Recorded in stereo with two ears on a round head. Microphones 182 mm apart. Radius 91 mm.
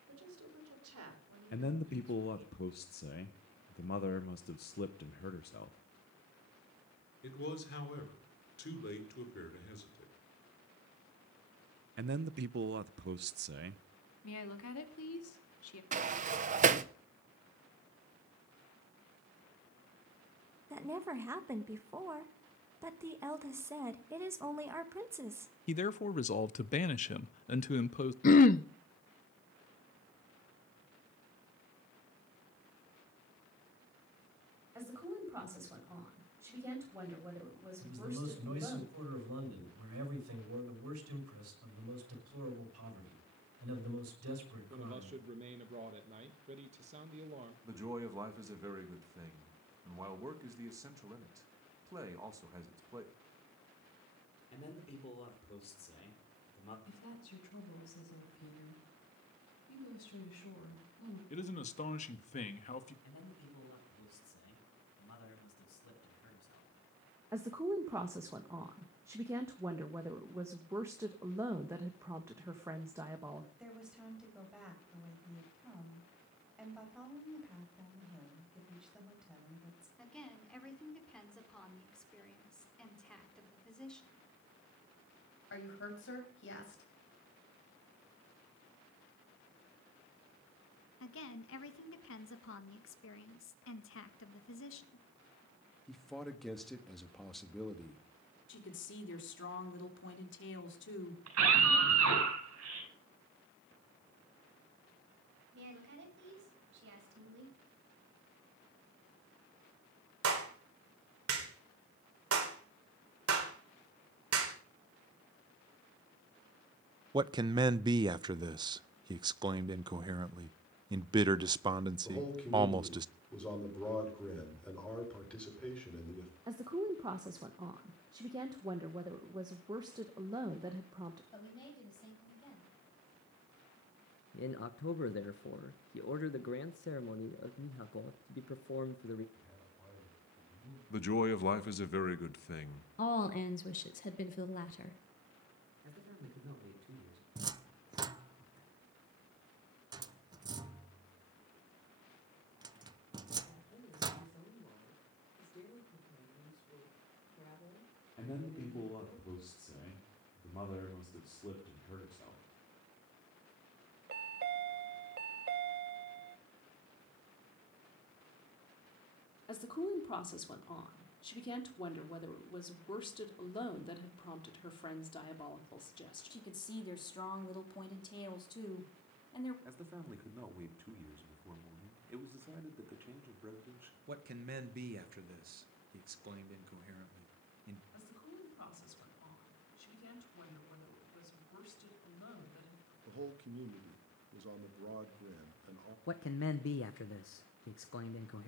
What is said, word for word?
But just a little tap. And then the people at the post say the mother must have slipped and hurt herself. It was, however, too late to appear to hesitate. And then the people at the post say, "May I look at it, please?" She That never happened before, but the eldest said it is only our princes. He therefore resolved to banish him and to impose... As the cooling process went on, she began to wonder whether it was, it was the most noisome quarter of London, where everything wore the worst impress of the most deplorable poverty and of the most desperate crime. One of us should remain abroad at night, ready to sound the alarm. The joy of life is a very good thing, and while work is the essential in it, play also has its place. And then the people at the post say, the mother, "If that's your trouble," says Old Peter, "you go straight ashore." Mm. It is an astonishing thing how few... And then the people at the post say, the mother must have slipped and hurt herself. As the cooling process went on, she began to wonder whether it was worsted alone that had prompted her friend's diabolical... There was time to go back the way he had come, and by following the path down the hill, they reached the hotel in Ritz. Again, everything depends upon the experience and tact of the physician. "Are you hurt, sir?" he asked. Again, everything depends upon the experience and tact of the physician. He fought against it as a possibility. But you could see their strong little pointed tails, too. "May I look at it, please?" she asked timidly. "What can men be after this?" he exclaimed incoherently, in bitter despondency, almost as was on the broad grin, and our participation in the... As the cooling process went on, she began to wonder whether it was worsted alone that had prompted... But we may do the same thing again. In October, therefore, he ordered the grand ceremony of Mihako to be performed for the... Re the joy of life is a very good thing. All Anne's wishes had been for the latter. As the family could not wait two years. And then the people at the post say the mother must have slipped and hurt herself. As the cooling process went on, she began to wonder whether it was worsted alone that had prompted her friend's diabolical suggestion. She could see their strong little pointed tails, too, and their... As the family could not wait two years before morning, it was decided that the change of residence... What can men be after this? He exclaimed incoherently. In As the cooling process went on, she began to wonder whether it was worsted alone that had... The whole community was on the broad grin, and all... What can men be after this? He exclaimed incoherently.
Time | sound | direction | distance
0.1 | a woman speaking | 75° right (ahead or behind) | 5 m
1.5 | a man speaking | 50° left (ahead or behind) | 0.8 m
7.2 | a man speaking | 50° left (ahead or behind) | 3.5 m
12.0 | a man speaking | 55° right (ahead or behind) | 0.5 m
14.2 | a woman speaking | 90° left | 2.5 m
15.9 | a sliding door | 40° right (ahead or behind) | 1.0 m
20.7 | a woman speaking | 15° right (ahead or behind) | 1.5 m
25.7 | a man speaking | 35° left (ahead or behind) | 0.6 m
28.2 | throat clearing | 40° left (ahead or behind) | 0.6 m
34.8 | a woman speaking | 15° right (ahead or behind) | 6.5 m
37.8 | a man speaking | 80° right | 6.5 m
44.7 | a man speaking | 35° right (ahead or behind) | 1.2 m
47.6 | a man speaking | 15° right (ahead or behind) | 2 m
54.5 | a man speaking | 30° left (ahead or behind) | 5 m
56.9 | a woman speaking | 90° left | 7 m
61.3 | a man speaking | 35° left (ahead or behind) | 1.4 m
63.0 | a man speaking | 90° left | 7.5 m
67.3 | a woman speaking | 15° right (ahead or behind) | 1.5 m
73.6 | a woman speaking | 5° right (ahead or behind) | 5.5 m
80.0 | a woman speaking | 5° left (ahead or behind) | 3.5 m
85.5 | a woman speaking | 60° left (ahead or behind) | 6 m
91.0 | a woman speaking | 70° left (ahead or behind) | 1.9 m
95.9 | a man speaking | centre (ahead or behind) | 1.9 m
98.5 | a woman speaking | 65° left (ahead or behind) | 3 m
101.3 | a scream | 80° right | 7.5 m
105.5 | a woman speaking | 60° right (ahead or behind) | 7.5 m
110.2 | a clap | 80° right | 4 m
117.1 | a man speaking | 20° right (ahead or behind) | 0.5 m
122.0 | a man speaking | 5° left (ahead or behind) | 5.5 m
126.5 | a woman speaking | 20° right (ahead or behind) | 1.5 m
131.3 | a woman speaking | 20° left (ahead or behind) | 7 m
134.3 | a man speaking | 55° left (ahead or behind) | 0.9 m
139.3 | a man speaking | 5° left (ahead or behind) | 9 m
140.9 | a man speaking | 55° left (ahead or behind) | 1.0 m
143.0 | a woman speaking | 40° left (ahead or behind) | 1.2 m
145.8 | a man speaking | 60° right (ahead or behind) | 3.5 m
147.3 | a cupboard door | 20° right (ahead or behind) | 0.7 m
153.4 | a woman speaking | 20° left (ahead or behind) | 5.5 m
158.2 | a man speaking | 20° left (ahead or behind) | 3 m
164.1 | a chime | 50° right (ahead or behind) | 0.9 m
169.5 | a woman speaking | 25° left (ahead or behind) | 2.5 m
176.3 | a woman speaking | 20° left (ahead or behind) | 3 m
179.7 | a man speaking | 10° right (ahead or behind) | 2.5 m
184.1 | a man speaking | 45° right (ahead or behind) | 1.5 m
187.9 | a woman speaking | 85° left | 8 m
193.1 | a man speaking | 70° right (ahead or behind) | 1.7 m
196.1 | a man speaking | 65° left (ahead or behind) | 0.9 m